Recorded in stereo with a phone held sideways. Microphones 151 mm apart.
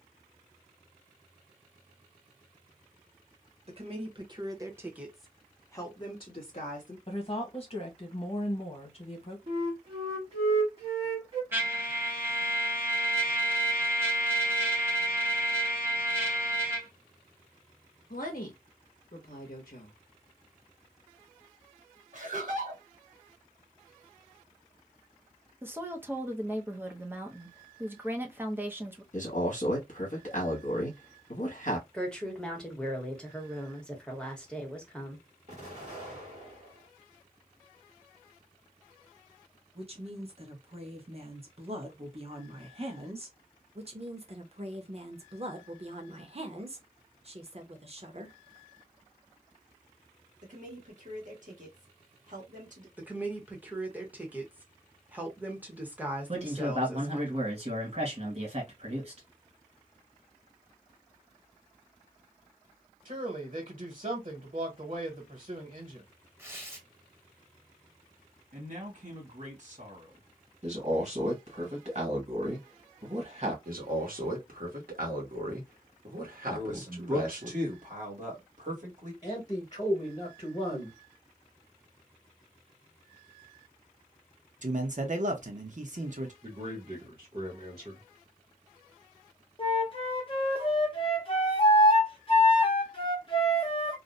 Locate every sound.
3.7 s a woman speaking: 40° right (ahead or behind), 1.1 m; by 7.0 s 55° left (ahead or behind), 1.1 m
7.1 s a woman speaking: 40° left (ahead or behind), 1.1 m
9.5 s a flute: 40° right (ahead or behind), 1.0 m
11.5 s a trumpet: 15° right (ahead or behind), 1.0 m
18.1 s a woman speaking: 65° left (ahead or behind), 0.7 m
22.1 s laughter: 55° right (ahead or behind), 1.6 m
25.6 s a woman speaking: 15° right (ahead or behind), 0.6 m
29.1 s a man speaking: 55° left (ahead or behind), 0.9 m
31.9 s a woman speaking: 5° left (ahead or behind), 1.0 m
35.5 s an explosion: 50° right (ahead or behind), 1.2 m
39.8 s a woman speaking: 40° right (ahead or behind), 0.9 m
43.8 s a woman speaking: 40° right (ahead or behind), 0.7 m
50.4 s a woman speaking: 55° right (ahead or behind), 1.2 m
53.0 s a woman speaking: 10° right (ahead or behind), 0.9 m
56.3 s a man speaking: 45° right (ahead or behind), 1.6 m
63.0 s a man speaking: 55° right (ahead or behind), 1.3 m
66.4 s tearing paper: 15° right (ahead or behind), 0.9 m
68.5 s a man speaking: 55° right (ahead or behind), 1.6 m
70.6 s a man speaking: 50° right (ahead or behind), 1.5 m
73.7 s a man speaking: 70° right (ahead or behind), 1.2 m
76.5 s a man speaking: 55° right (ahead or behind), 1.4 m
79.2 s a man speaking: 25° left (ahead or behind), 1.2 m
84.6 s a man speaking: 55° right (ahead or behind), 0.8 m
86.4 s a man speaking: 35° right (ahead or behind), 1.0 m
89.6 s a flute: 35° left (ahead or behind), 0.7 m